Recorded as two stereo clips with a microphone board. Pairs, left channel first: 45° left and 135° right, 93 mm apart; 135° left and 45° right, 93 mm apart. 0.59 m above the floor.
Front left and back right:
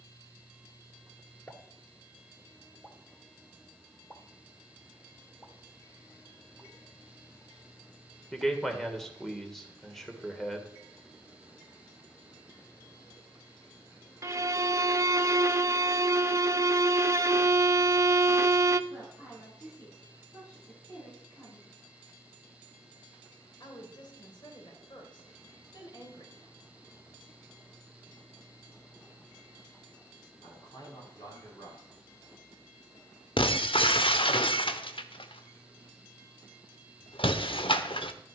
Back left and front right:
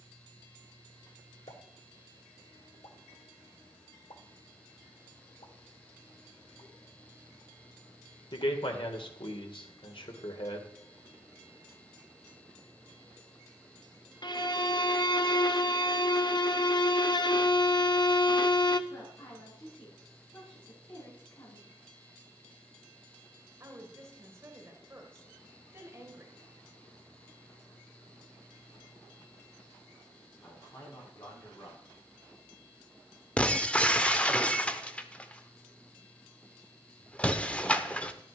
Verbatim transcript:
She gave my hand a squeeze and shook her head. I was disconcerted at first, then angry. I'll climb up yonder rock.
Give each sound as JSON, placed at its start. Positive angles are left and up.
{"t": 1.5, "sound": "a pop", "azimuth_deg": 120, "distance_m": 1.3}
{"t": 8.3, "sound": "a man speaking", "azimuth_deg": 130, "distance_m": 1.8}
{"t": 14.2, "sound": "a violin", "azimuth_deg": 170, "distance_m": 0.6}
{"t": 18.9, "sound": "a woman speaking", "azimuth_deg": 95, "distance_m": 5.5}
{"t": 23.6, "sound": "a woman speaking", "azimuth_deg": 15, "distance_m": 3.0}
{"t": 30.4, "sound": "a man speaking", "azimuth_deg": 85, "distance_m": 5.0}
{"t": 33.4, "sound": "breaking glass", "azimuth_deg": 60, "distance_m": 0.8}